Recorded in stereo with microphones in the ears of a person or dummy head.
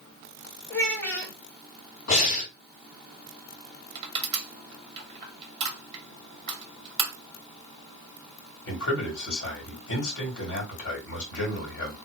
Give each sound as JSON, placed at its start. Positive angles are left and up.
{"t": 0.7, "sound": "a child speaking", "side_deg": 10, "distance_m": 1.4}
{"t": 2.1, "sound": "breathing", "side_deg": 55, "distance_m": 1.8}
{"t": 4.0, "sound": "crushing", "side_deg": -30, "distance_m": 1.0}
{"t": 8.7, "sound": "a man speaking", "side_deg": 70, "distance_m": 1.6}